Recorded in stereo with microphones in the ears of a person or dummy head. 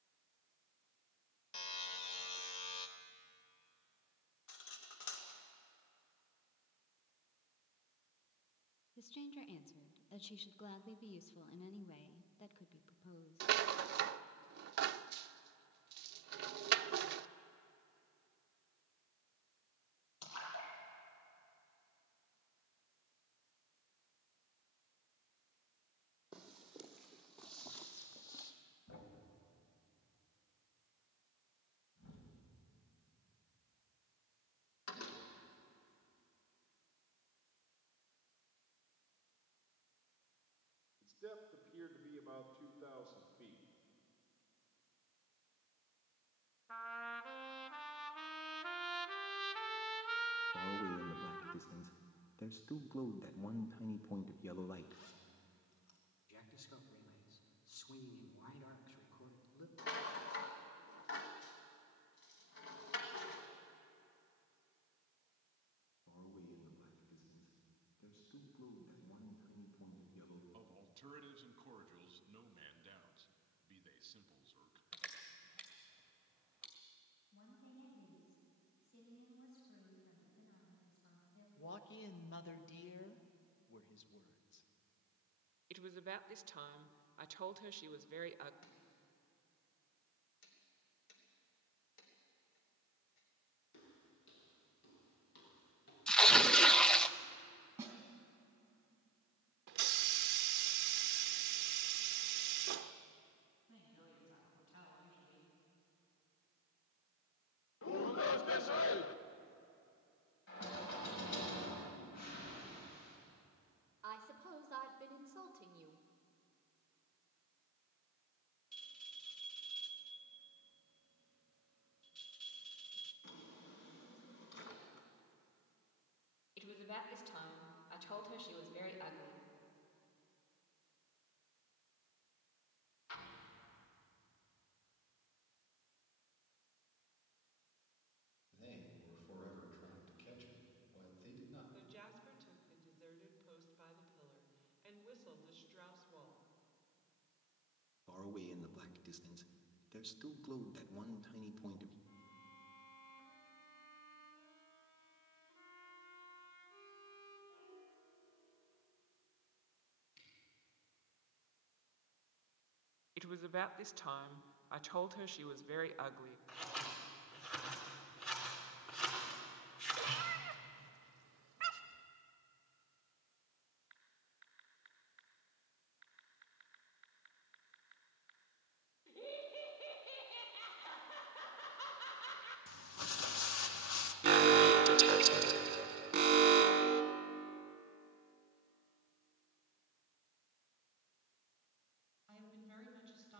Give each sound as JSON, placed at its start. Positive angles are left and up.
{"t": 1.5, "sound": "a buzzer", "side_deg": 35, "distance_m": 1.2}
{"t": 4.5, "sound": "cutlery clinking", "side_deg": 65, "distance_m": 2.0}
{"t": 9.0, "sound": "a woman speaking", "side_deg": 35, "distance_m": 0.8}
{"t": 13.4, "sound": "a rattle", "side_deg": -55, "distance_m": 0.6}
{"t": 20.2, "sound": "a splash", "side_deg": 80, "distance_m": 6.0}
{"t": 26.3, "sound": "footsteps", "side_deg": -5, "distance_m": 2.5}
{"t": 28.9, "sound": "a thud", "side_deg": 75, "distance_m": 3.0}
{"t": 34.9, "sound": "a door slam", "side_deg": 80, "distance_m": 2.5}
{"t": 41.0, "sound": "a man speaking", "side_deg": -5, "distance_m": 1.4}
{"t": 46.7, "sound": "a trumpet", "side_deg": 5, "distance_m": 0.9}
{"t": 50.5, "sound": "a man speaking", "side_deg": 15, "distance_m": 0.7}
{"t": 54.9, "sound": "a zipper", "side_deg": 70, "distance_m": 2.5}
{"t": 56.3, "sound": "a man speaking", "side_deg": 80, "distance_m": 3.0}
{"t": 59.8, "sound": "a rattle", "side_deg": 45, "distance_m": 1.4}
{"t": 66.1, "sound": "a man speaking", "side_deg": 70, "distance_m": 2.0}
{"t": 70.5, "sound": "a man speaking", "side_deg": -30, "distance_m": 1.6}
{"t": 74.9, "sound": "crushing", "side_deg": 5, "distance_m": 2.0}
{"t": 77.3, "sound": "a woman speaking", "side_deg": 60, "distance_m": 6.0}
{"t": 81.6, "sound": "a man speaking", "side_deg": 60, "distance_m": 1.3}
{"t": 85.7, "sound": "a woman speaking", "side_deg": -45, "distance_m": 0.8}
{"t": 88.6, "sound": "chopping", "side_deg": 65, "distance_m": 3.0}
{"t": 93.7, "sound": "footsteps", "side_deg": 70, "distance_m": 8.0}
{"t": 96.1, "sound": "tearing paper", "side_deg": 10, "distance_m": 0.6}
{"t": 97.8, "sound": "a snare drum", "side_deg": -15, "distance_m": 3.5}
{"t": 99.7, "sound": "a hiss", "side_deg": -45, "distance_m": 0.6}
{"t": 103.7, "sound": "a woman speaking", "side_deg": 75, "distance_m": 8.5}
{"t": 107.8, "sound": "a shout", "side_deg": 65, "distance_m": 0.9}
{"t": 110.5, "sound": "knocking", "side_deg": 65, "distance_m": 6.0}
{"t": 111.9, "sound": "a whoosh", "side_deg": 50, "distance_m": 5.0}
{"t": 114.0, "sound": "a woman speaking", "side_deg": -15, "distance_m": 1.0}
{"t": 118.7, "sound": "a bell", "side_deg": 5, "distance_m": 1.6}
{"t": 123.2, "sound": "a drawer", "side_deg": 55, "distance_m": 3.0}
{"t": 126.6, "sound": "a woman speaking", "side_deg": 45, "distance_m": 4.0}
{"t": 133.1, "sound": "an explosion", "side_deg": 75, "distance_m": 2.5}
{"t": 138.5, "sound": "a man speaking", "side_deg": 40, "distance_m": 6.5}
{"t": 141.7, "sound": "a woman speaking", "side_deg": 5, "distance_m": 5.0}
{"t": 148.1, "sound": "a man speaking", "side_deg": 5, "distance_m": 1.4}
{"t": 152.1, "sound": "a violin", "side_deg": 20, "distance_m": 4.0}
{"t": 157.5, "sound": "a piano", "side_deg": 55, "distance_m": 7.5}
{"t": 160.2, "sound": "a camera shutter", "side_deg": 55, "distance_m": 8.5}
{"t": 163.2, "sound": "a woman speaking", "side_deg": -70, "distance_m": 0.6}
{"t": 166.5, "sound": "scissors", "side_deg": 0, "distance_m": 3.5}
{"t": 170.0, "sound": "a cat meowing", "side_deg": -55, "distance_m": 0.7}
{"t": 173.9, "sound": "typing on a keyboard", "side_deg": -5, "distance_m": 1.6}
{"t": 179.1, "sound": "laughter", "side_deg": 15, "distance_m": 2.5}
{"t": 182.7, "sound": "crumpling", "side_deg": 80, "distance_m": 1.4}
{"t": 184.2, "sound": "an alarm", "side_deg": -35, "distance_m": 1.3}
{"t": 192.3, "sound": "a woman speaking", "side_deg": -5, "distance_m": 6.5}